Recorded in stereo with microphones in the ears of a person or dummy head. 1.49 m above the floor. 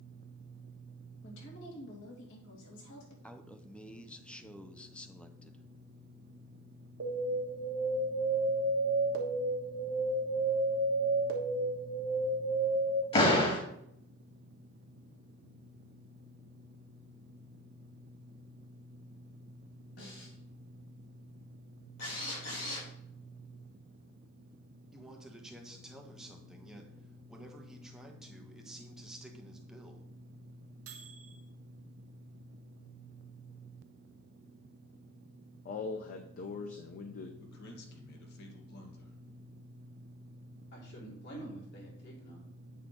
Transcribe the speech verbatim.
When terminating below the ankles, it was held out of maze shows selected. He wanted a chance to tell her something, yet whenever he tried to, it seemed to stick in his bill. All had doors and windows. Kerensky made a fatal blunder. I shouldn't blame him if they had taken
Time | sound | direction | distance
1.2 | a woman speaking | 70° left (ahead or behind) | 3 m
3.2 | a man speaking | 5° left (ahead or behind) | 0.8 m
7.0 | an alarm | 65° right (ahead or behind) | 1.3 m
13.1 | a door slam | 40° left (ahead or behind) | 1.5 m
20.0 | a snare drum | 70° left (ahead or behind) | 3.5 m
22.0 | a drill | 75° left (ahead or behind) | 5 m
24.9 | a man speaking | 5° right (ahead or behind) | 1.5 m
30.9 | a microwave | 80° right | 1.9 m
35.6 | a man speaking | 50° left (ahead or behind) | 0.6 m
37.4 | a man speaking | 55° left (ahead or behind) | 2 m
40.7 | a man speaking | 60° left (ahead or behind) | 3.5 m